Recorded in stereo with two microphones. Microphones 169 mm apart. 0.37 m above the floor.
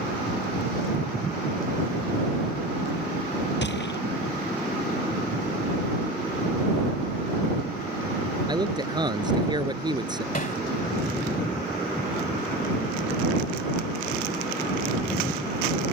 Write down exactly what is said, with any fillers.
I looked at Hans to hear what he would say.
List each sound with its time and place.
3.6 s a gunshot: 85° left
8.5 s a man speaking: 25° right (ahead or behind)
10.3 s hammering: 50° left (ahead or behind)